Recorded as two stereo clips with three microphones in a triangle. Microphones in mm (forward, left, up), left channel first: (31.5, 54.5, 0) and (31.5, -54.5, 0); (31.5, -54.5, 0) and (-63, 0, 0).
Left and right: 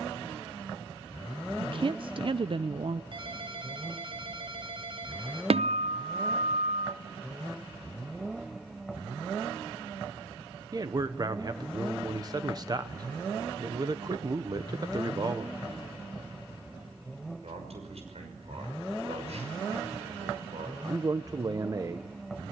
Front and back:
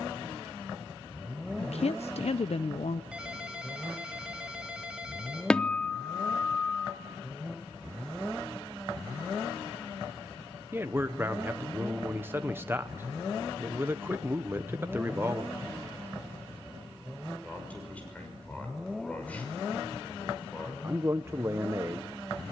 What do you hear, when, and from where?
1.6 s a woman speaking: 50° right, 0.7 m
3.1 s a ringtone: 130° right, 4.5 m
5.5 s a guitar: 110° right, 0.9 m
10.7 s a man speaking: 140° right, 1.0 m
17.4 s a man speaking: 105° right, 6 m
20.8 s a man speaking: 145° right, 0.8 m